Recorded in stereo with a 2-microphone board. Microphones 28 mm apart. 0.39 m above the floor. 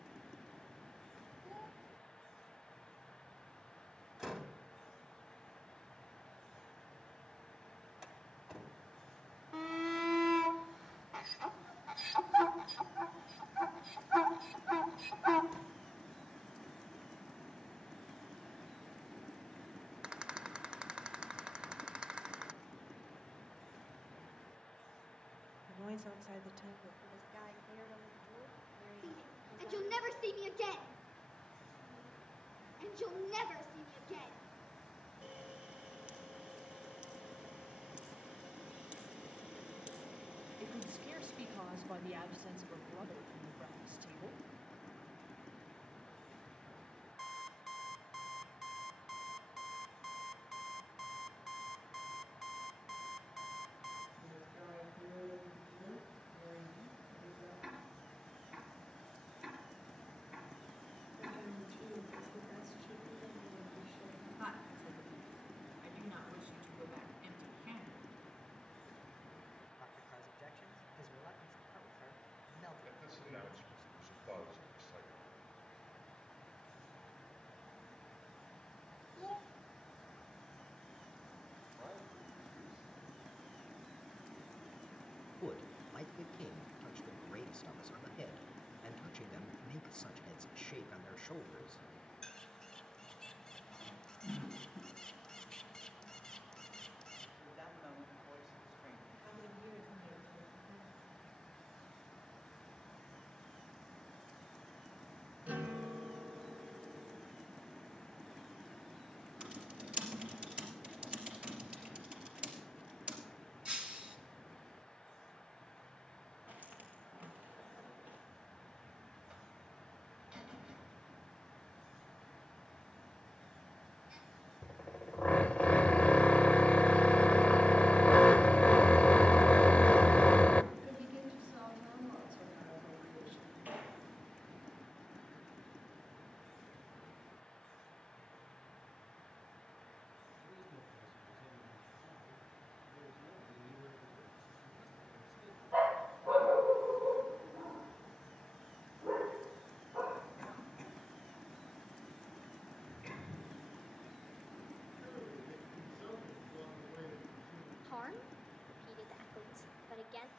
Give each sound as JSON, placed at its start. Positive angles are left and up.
{"t": 1.4, "sound": "a child speaking", "side_deg": -40, "distance_m": 5.0}
{"t": 4.2, "sound": "a door slam", "side_deg": -15, "distance_m": 2.0}
{"t": 9.5, "sound": "a shout", "side_deg": -15, "distance_m": 0.8}
{"t": 15.5, "sound": "a thud", "side_deg": -35, "distance_m": 6.0}
{"t": 20.0, "sound": "a rattle", "side_deg": -40, "distance_m": 0.6}
{"t": 25.7, "sound": "a woman speaking", "side_deg": -25, "distance_m": 1.0}
{"t": 27.0, "sound": "a woman speaking", "side_deg": -20, "distance_m": 1.1}
{"t": 29.0, "sound": "a shout", "side_deg": 20, "distance_m": 1.5}
{"t": 35.2, "sound": "a camera shutter", "side_deg": -40, "distance_m": 3.0}
{"t": 40.6, "sound": "a woman speaking", "side_deg": -50, "distance_m": 1.4}
{"t": 47.2, "sound": "an alarm clock", "side_deg": -10, "distance_m": 1.7}
{"t": 54.2, "sound": "a woman speaking", "side_deg": -80, "distance_m": 7.5}
{"t": 57.6, "sound": "ticking", "side_deg": -15, "distance_m": 5.5}
{"t": 61.2, "sound": "a woman speaking", "side_deg": -10, "distance_m": 5.5}
{"t": 64.4, "sound": "a woman speaking", "side_deg": -45, "distance_m": 3.0}
{"t": 69.8, "sound": "a man speaking", "side_deg": 25, "distance_m": 1.1}
{"t": 72.8, "sound": "a man speaking", "side_deg": -25, "distance_m": 5.0}
{"t": 79.2, "sound": "a child speaking", "side_deg": 30, "distance_m": 0.6}
{"t": 81.8, "sound": "a man speaking", "side_deg": -35, "distance_m": 1.8}
{"t": 85.4, "sound": "a man speaking", "side_deg": 25, "distance_m": 0.9}
{"t": 92.2, "sound": "a bird", "side_deg": 10, "distance_m": 2.0}
{"t": 97.4, "sound": "a woman speaking", "side_deg": -15, "distance_m": 2.5}
{"t": 99.1, "sound": "a woman speaking", "side_deg": -85, "distance_m": 7.0}
{"t": 105.5, "sound": "a guitar", "side_deg": -70, "distance_m": 4.0}
{"t": 109.4, "sound": "typing on a keyboard", "side_deg": -40, "distance_m": 3.0}
{"t": 113.7, "sound": "breaking glass", "side_deg": -40, "distance_m": 2.5}
{"t": 116.5, "sound": "footsteps", "side_deg": -80, "distance_m": 3.5}
{"t": 118.3, "sound": "a buzzer", "side_deg": -35, "distance_m": 0.8}
{"t": 124.6, "sound": "a drill", "side_deg": 60, "distance_m": 0.5}
{"t": 130.7, "sound": "a woman speaking", "side_deg": -50, "distance_m": 5.0}
{"t": 133.7, "sound": "a gunshot", "side_deg": -80, "distance_m": 4.0}
{"t": 140.4, "sound": "a man speaking", "side_deg": -5, "distance_m": 4.0}
{"t": 145.7, "sound": "a dog barking", "side_deg": -65, "distance_m": 2.5}
{"t": 150.4, "sound": "a cough", "side_deg": 10, "distance_m": 3.5}
{"t": 155.0, "sound": "a man speaking", "side_deg": 10, "distance_m": 5.5}
{"t": 157.8, "sound": "a woman speaking", "side_deg": 10, "distance_m": 0.8}